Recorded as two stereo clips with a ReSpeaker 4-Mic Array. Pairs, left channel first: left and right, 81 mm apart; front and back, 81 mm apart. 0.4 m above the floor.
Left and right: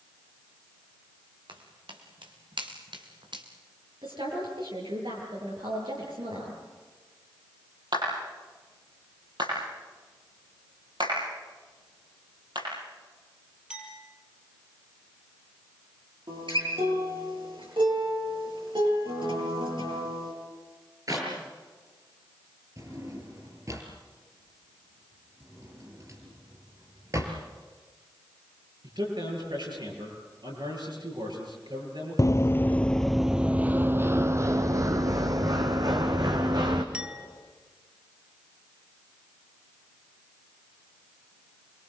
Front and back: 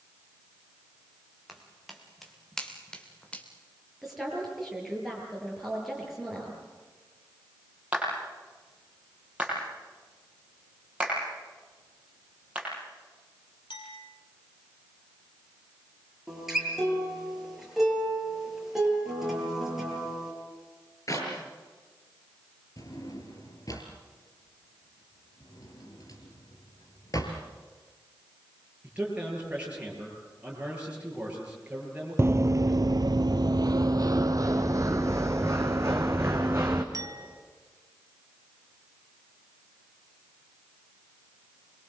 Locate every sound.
1.5 s footsteps: 90° right, 5.5 m; by 3.4 s 75° right, 3.5 m
4.0 s a woman speaking: 90° right, 9 m
7.9 s a clap: 105° right, 9.5 m
13.7 s a clink: 10° right, 5.5 m
16.3 s a guitar: 95° right, 9 m
21.1 s a clap: 45° right, 7.5 m
22.8 s a drawer: 40° right, 4 m
28.8 s a man speaking: 105° right, 9 m
32.2 s running footsteps: 130° left, 0.7 m; by 36.8 s 120° right, 2.5 m
36.9 s a clink: 160° right, 1.0 m